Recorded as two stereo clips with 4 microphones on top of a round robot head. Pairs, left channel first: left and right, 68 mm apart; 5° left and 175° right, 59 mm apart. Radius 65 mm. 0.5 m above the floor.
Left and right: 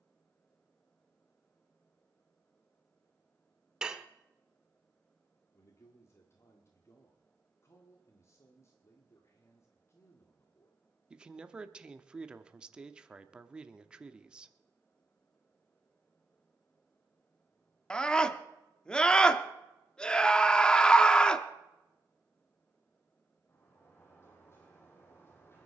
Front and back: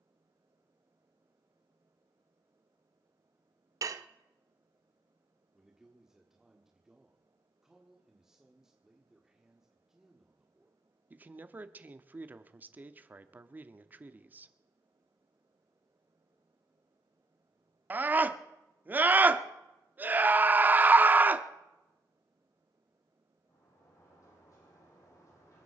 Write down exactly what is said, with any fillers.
When the Gilneys had time to be gone, Connell and his sons laid their hands again on the board. You can never attain freedom from stage fright by reading a treatise. Ah! Ah! Ah!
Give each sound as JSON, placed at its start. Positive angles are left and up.
{"t": 3.8, "sound": "dishes clattering", "azimuth_deg": -170, "distance_m": 1.0}
{"t": 5.5, "sound": "a man speaking", "azimuth_deg": 110, "distance_m": 1.7}
{"t": 11.1, "sound": "a man speaking", "azimuth_deg": -155, "distance_m": 1.0}
{"t": 17.9, "sound": "a scream", "azimuth_deg": 160, "distance_m": 1.1}
{"t": 23.5, "sound": "a sliding door", "azimuth_deg": 40, "distance_m": 5.5}